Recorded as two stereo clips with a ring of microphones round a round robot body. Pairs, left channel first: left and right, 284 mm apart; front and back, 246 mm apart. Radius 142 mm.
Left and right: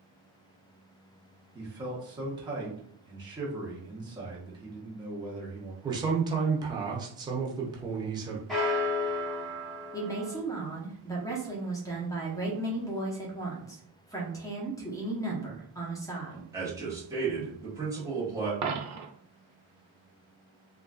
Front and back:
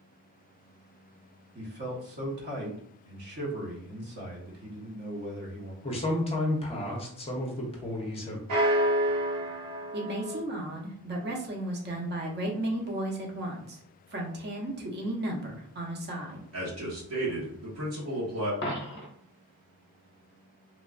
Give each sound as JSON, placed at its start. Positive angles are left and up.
{"t": 1.6, "sound": "a man speaking", "azimuth_deg": -160, "distance_m": 0.9}
{"t": 5.8, "sound": "a man speaking", "azimuth_deg": -30, "distance_m": 0.6}
{"t": 8.5, "sound": "a bell", "azimuth_deg": 180, "distance_m": 1.2}
{"t": 9.9, "sound": "a woman speaking", "azimuth_deg": 165, "distance_m": 0.7}
{"t": 16.5, "sound": "a man speaking", "azimuth_deg": -170, "distance_m": 1.4}
{"t": 18.6, "sound": "a dropped coin", "azimuth_deg": -55, "distance_m": 0.6}